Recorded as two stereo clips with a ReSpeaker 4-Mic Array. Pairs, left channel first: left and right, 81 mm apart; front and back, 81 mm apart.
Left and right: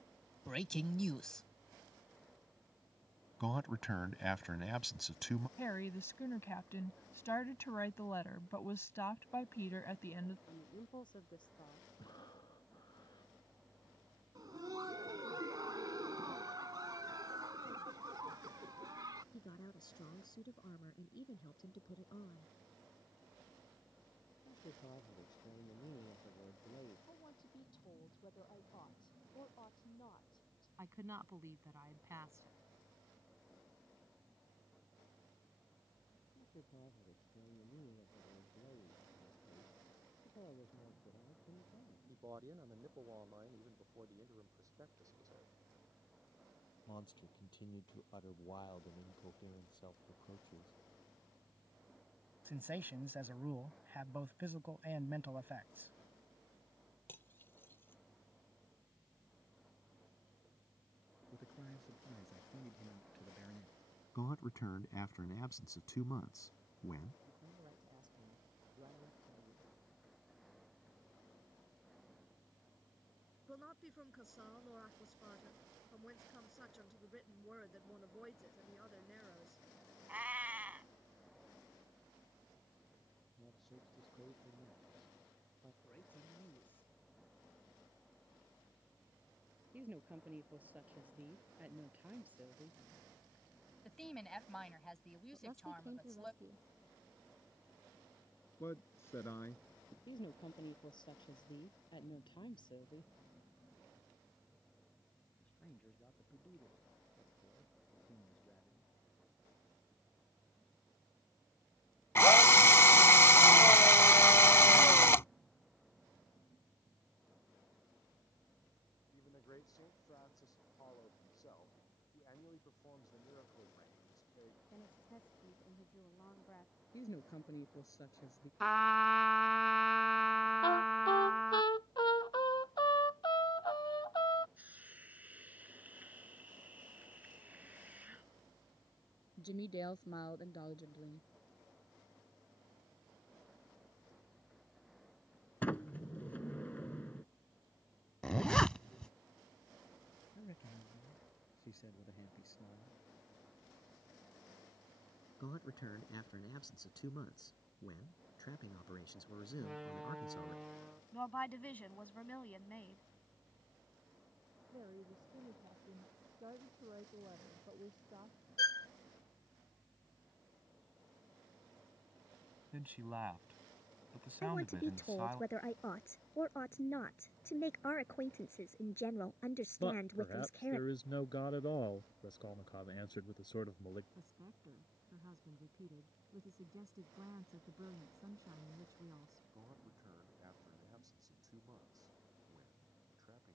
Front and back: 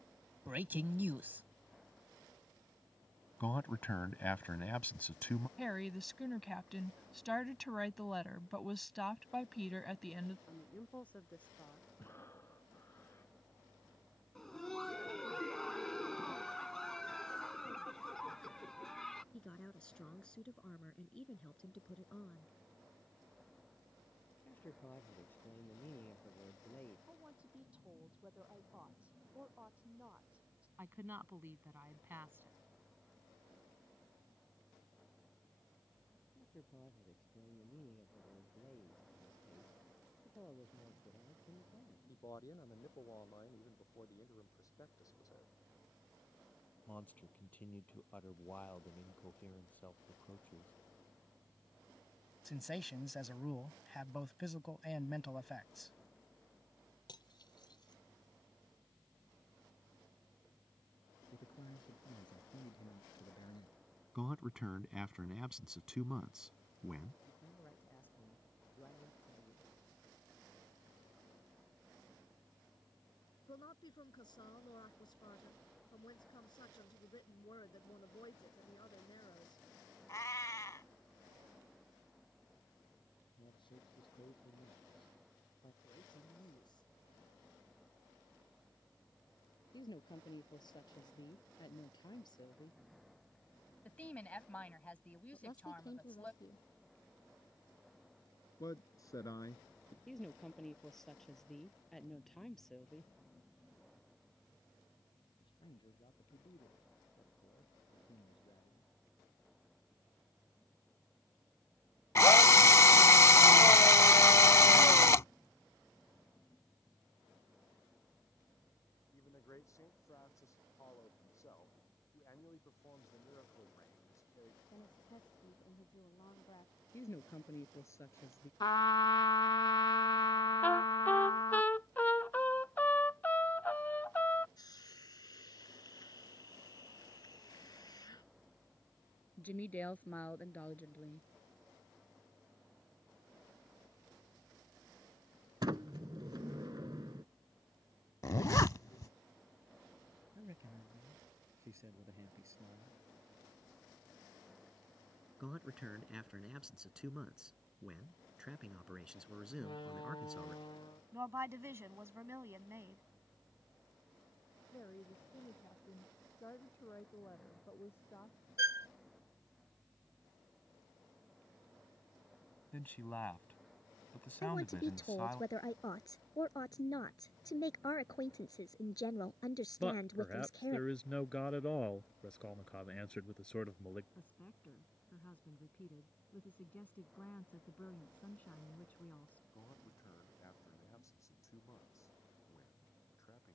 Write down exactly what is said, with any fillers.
Breaking news. Gaunt returned after an absence of two months. Harry, the schooner captain, started to write the letter, but was stopped by Peter at the end of the impulse of this thought. He got out a strong suit of armor and even helped him to put it on. Mister Todd had explained the meaning of the word blade. I want to be told whether I ought or ought not. I could not believe that I had passed it. Mister Todd had explained the meaning of the word blade. The fellow was more civilized than the time. He bought in on the Nippewa line even before the interim prospectus was out. Monster continued to utter wild and incoherent self-reproaches. Sensations, as a rule, have both physical and mental effects. With a cry of surprise, I pointed him to the baronet. Gaunt returned after an absence of two months, when... You claim the right to ask me, do I have to tell you? "'Twill not be from Cassal nor Aquasparta, from whence comes such unto the written word that one avoids it and the other narrows. Not safe to pray for me. But breaking news. He's no company for such as thee, at no time, Sylvie. The theme in F minor has the elusive charm of a slow... What, said I? He's no company for such as thee, at no time, Sylvie. Ranger got the beat it, of course, continued Dragon. Even the great Saint Francis of Paula himself, who annually performs the miracle rain, is carried... Dennis Pet Steve, and he drew a long breath. He's no company for such as thee. Jimmy Dale smiled indulgently. I recognize you, she said with a happy smile. Gaunt returned after an absence of two months, when trapping operations were resumed on the Arkansas River. Nor by division was Vermilion made. Harry, the schooner captain, started to write the letter, but was stopped. Then she laughed, but the sound of it in the silence... I want to be told whether I ought or ought not to make our acquaintances in general understand Wicham's character. There is no God at all, Raskolnikov answered with a sort of malignant... A spectre, her husband repeated, with a suggestive glance at the brilliant sunshine in which we all... Gaunt returned after an absence of two months, when the trapping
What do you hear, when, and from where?
0.5 s a man speaking: 165° left
3.4 s a man speaking: 5° right
5.6 s a woman speaking: 90° left
10.5 s a woman speaking: 75° left
12.0 s breathing: 60° left
14.3 s laughter: 80° right
19.3 s a woman speaking: 80° left
24.4 s a man speaking: 65° left
27.1 s a woman speaking: 105° left
30.8 s a woman speaking: 130° right
36.4 s a man speaking: 80° left
42.1 s a man speaking: 45° right
46.9 s a man speaking: 70° left
52.5 s a man speaking: 85° right
57.1 s cutlery clinking: 30° left
61.3 s a man speaking: straight ahead
64.2 s a man speaking: 100° left
67.2 s a man speaking: 65° right
73.5 s a woman speaking: straight ahead
80.1 s a cat meowing: 30° right
83.3 s a man speaking: straight ahead
85.8 s a man speaking: 25° left
89.7 s a woman speaking: 20° right
93.8 s a woman speaking: 20° left
95.3 s a woman speaking: 35° right
98.6 s a man speaking: 40° left
100.1 s a woman speaking: 85° left
105.4 s a man speaking: 15° left
112.2 s a drill: 40° left
119.1 s a man speaking: 50° left
124.7 s a woman speaking: 25° left
126.9 s a woman speaking: 50° left
128.6 s a trumpet: straight ahead
130.6 s a trumpet: 70° left
134.6 s a hiss: 20° right
139.4 s a woman speaking: 70° left
145.6 s a sliding door: 160° left
148.2 s a zipper: 15° left
150.3 s a man speaking: 130° left
155.4 s a man speaking: 100° left
159.6 s a door slam: 10° right
161.1 s a woman speaking: 150° left
164.7 s a woman speaking: 60° right
168.6 s a violin: 130° left
172.7 s a man speaking: 45° right
174.4 s a woman speaking: 35° left
179.8 s a man speaking: 80° left
184.2 s a woman speaking: 65° right
189.5 s a man speaking: 50° right